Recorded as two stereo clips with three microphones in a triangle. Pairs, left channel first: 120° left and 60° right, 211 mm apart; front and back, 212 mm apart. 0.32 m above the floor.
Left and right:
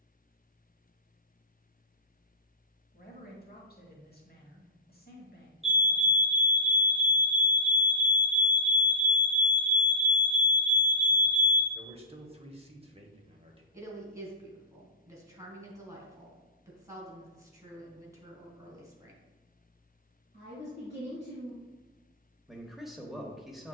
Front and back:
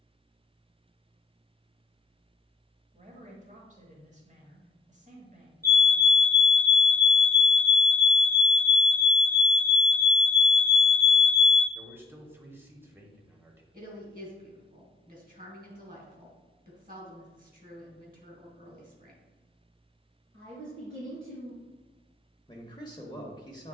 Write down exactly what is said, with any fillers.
Wherever it drops it in this manner, a sandbank is formed. There were still three seats vacant on our team. Italy is beautiful. It is charming and delightful, but seldom is this true in winter or early spring. I was beginning to... When Chris awoke, he saw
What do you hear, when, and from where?
2.9 s a man speaking: 135° left, 1.3 m
5.6 s a fire alarm: 125° left, 1.9 m
11.8 s a man speaking: 105° right, 1.2 m
13.7 s a woman speaking: 135° right, 2.5 m
20.3 s a woman speaking: 175° left, 3 m
22.5 s a man speaking: 25° left, 0.9 m